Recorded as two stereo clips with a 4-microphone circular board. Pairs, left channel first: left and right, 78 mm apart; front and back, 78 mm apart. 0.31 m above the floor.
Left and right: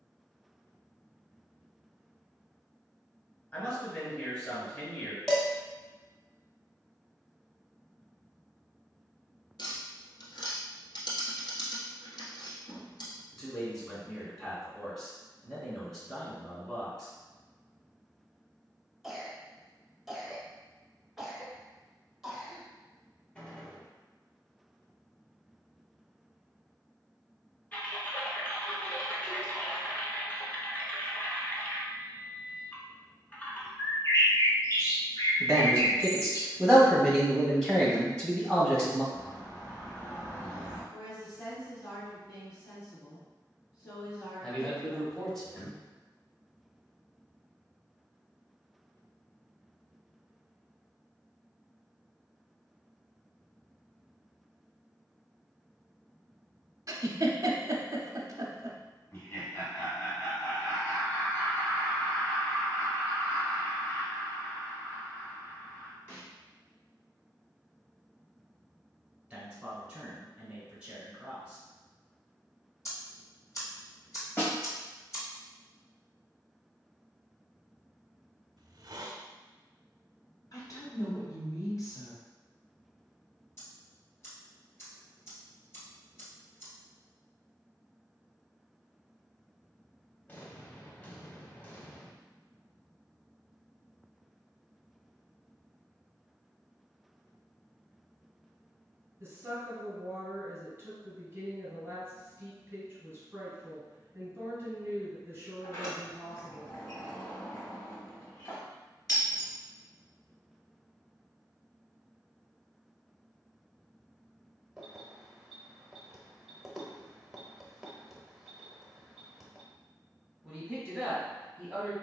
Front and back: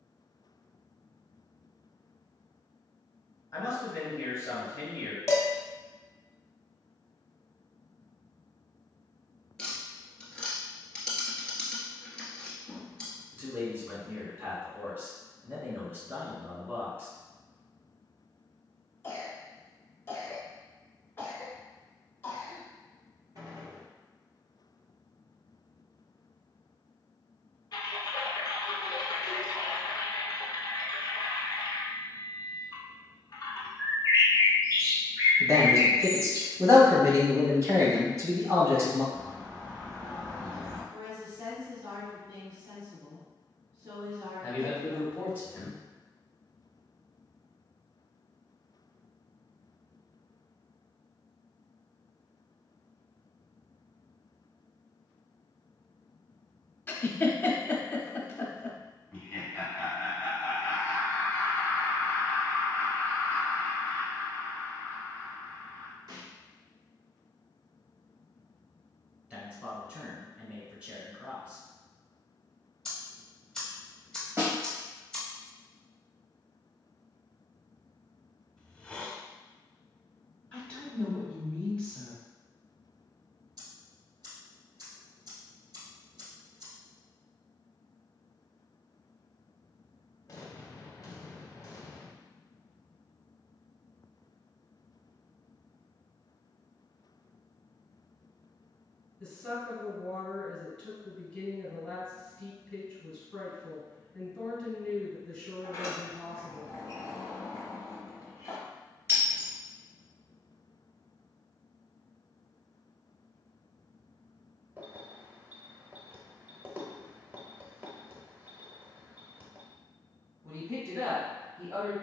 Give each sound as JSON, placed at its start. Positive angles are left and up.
{"t": 3.5, "sound": "a man speaking", "azimuth_deg": 25, "distance_m": 1.9}
{"t": 5.3, "sound": "dishes clattering", "azimuth_deg": 15, "distance_m": 0.9}
{"t": 9.6, "sound": "tapping", "azimuth_deg": 80, "distance_m": 1.0}
{"t": 13.3, "sound": "a man speaking", "azimuth_deg": 170, "distance_m": 1.6}
{"t": 19.0, "sound": "a cough", "azimuth_deg": -10, "distance_m": 0.9}
{"t": 23.4, "sound": "a gunshot", "azimuth_deg": 160, "distance_m": 2.0}
{"t": 27.7, "sound": "typing on a keyboard", "azimuth_deg": 25, "distance_m": 1.0}
{"t": 33.8, "sound": "a bird", "azimuth_deg": 130, "distance_m": 1.1}
{"t": 35.4, "sound": "a man speaking", "azimuth_deg": 165, "distance_m": 1.3}
{"t": 39.1, "sound": "a bird", "azimuth_deg": 125, "distance_m": 1.5}
{"t": 40.9, "sound": "a woman speaking", "azimuth_deg": 115, "distance_m": 1.8}
{"t": 44.4, "sound": "a man speaking", "azimuth_deg": 10, "distance_m": 1.2}
{"t": 56.9, "sound": "a giggle", "azimuth_deg": -60, "distance_m": 0.5}
{"t": 59.1, "sound": "laughter", "azimuth_deg": 55, "distance_m": 1.5}
{"t": 66.1, "sound": "a snare drum", "azimuth_deg": 150, "distance_m": 1.7}
{"t": 69.3, "sound": "a man speaking", "azimuth_deg": -135, "distance_m": 1.4}
{"t": 72.8, "sound": "ticking", "azimuth_deg": 75, "distance_m": 1.3}
{"t": 74.4, "sound": "a snare drum", "azimuth_deg": 135, "distance_m": 1.8}
{"t": 78.6, "sound": "a hiss", "azimuth_deg": -75, "distance_m": 0.5}
{"t": 80.5, "sound": "a woman speaking", "azimuth_deg": 70, "distance_m": 1.7}
{"t": 83.6, "sound": "ticking", "azimuth_deg": 150, "distance_m": 1.5}
{"t": 90.3, "sound": "an explosion", "azimuth_deg": 30, "distance_m": 0.8}
{"t": 99.2, "sound": "a woman speaking", "azimuth_deg": -80, "distance_m": 1.6}
{"t": 105.6, "sound": "a sliding door", "azimuth_deg": 40, "distance_m": 1.1}
{"t": 109.1, "sound": "breaking glass", "azimuth_deg": 120, "distance_m": 2.0}
{"t": 114.8, "sound": "keys jangling", "azimuth_deg": -170, "distance_m": 0.7}
{"t": 120.4, "sound": "a woman speaking", "azimuth_deg": 180, "distance_m": 1.1}